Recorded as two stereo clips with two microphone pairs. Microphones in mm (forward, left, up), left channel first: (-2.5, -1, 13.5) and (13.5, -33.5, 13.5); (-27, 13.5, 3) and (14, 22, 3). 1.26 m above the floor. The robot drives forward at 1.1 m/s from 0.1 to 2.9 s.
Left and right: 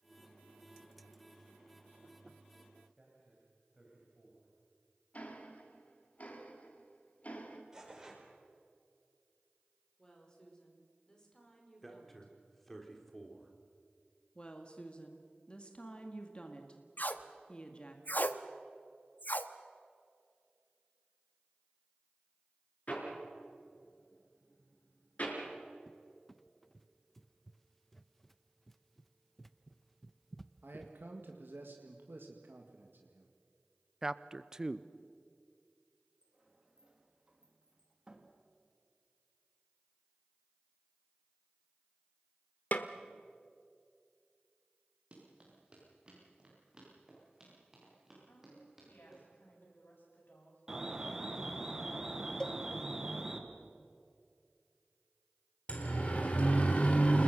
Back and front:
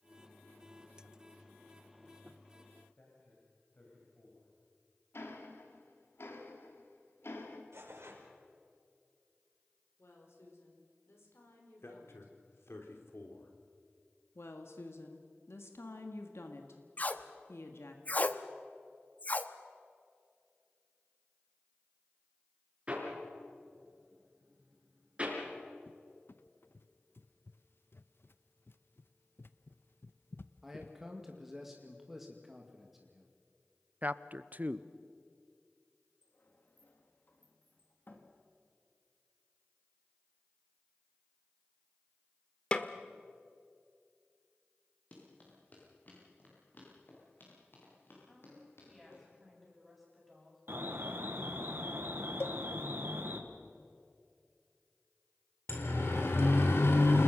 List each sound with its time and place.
3.0 s a man speaking: 135° right, 6 m
5.1 s ticking: 165° left, 2.5 m
7.7 s tearing paper: 15° left, 4.5 m
10.0 s a woman speaking: 170° right, 5 m
11.8 s a man speaking: 155° right, 3 m
14.3 s a woman speaking: straight behind, 1.8 m
17.0 s tape being pulled: 145° left, 1.0 m
22.9 s hammering: 70° left, 5 m
25.9 s a cupboard door: 155° right, 0.6 m
30.6 s a man speaking: 75° right, 2 m
34.0 s a man speaking: 5° left, 0.7 m
36.2 s a sliding door: 130° right, 2 m
42.7 s a snare drum: 135° left, 1.2 m
45.1 s running footsteps: 115° right, 8 m; by 49.2 s 145° right, 10 m
48.3 s a woman speaking: 105° left, 8.5 m
50.7 s an alarm: 15° left, 1.9 m
52.4 s a cowbell: 170° right, 1.1 m
55.7 s a siren: 170° left, 4 m